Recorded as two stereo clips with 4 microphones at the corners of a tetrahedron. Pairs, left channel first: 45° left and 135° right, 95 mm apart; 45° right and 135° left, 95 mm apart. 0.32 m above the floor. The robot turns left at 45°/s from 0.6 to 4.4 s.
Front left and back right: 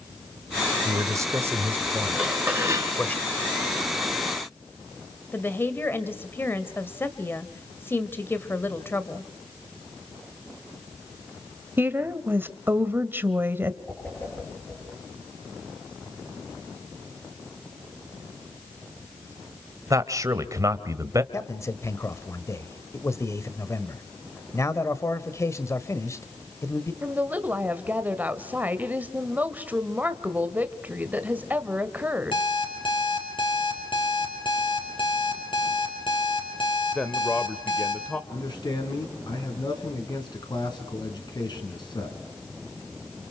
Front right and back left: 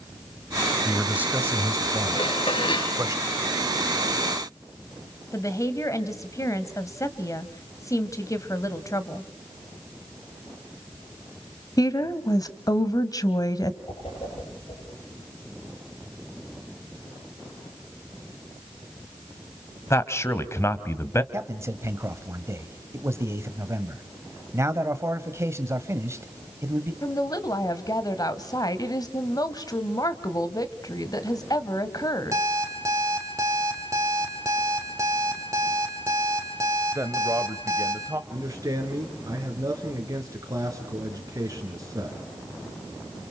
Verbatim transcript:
We were discussing his plight. Question. The behavior and disappearance of Sepia seemed to give her little trouble. Peter was overjoyed at That surely cannot be the best. Captain, said Pencroft one day. It was the eighth of November. Now that our fortifications are finished, it would be... From the little I have gathered outside, it is the most remarkable victory that has ever occurred. Then the robbers began to talk. Understand me? I have nothing against a classical education as such.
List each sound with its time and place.
0.8 s a man speaking: 150° right, 1.2 m; by 3.1 s 105° left, 1.2 m
2.1 s dishes clattering: 50° right, 3.5 m; by 2.9 s 85° right, 3.5 m
5.3 s a woman speaking: 10° right, 1.8 m
11.8 s a woman speaking: 75° right, 1.3 m
13.9 s a whoosh: 25° right, 9 m
19.9 s a man speaking: 95° right, 1.5 m
21.3 s a man speaking: 90° left, 1.6 m
27.0 s a woman speaking: 70° right, 1.3 m
32.3 s an alarm clock: 75° left, 5 m
37.0 s a man speaking: 110° left, 1.0 m
38.3 s a man speaking: 85° left, 4 m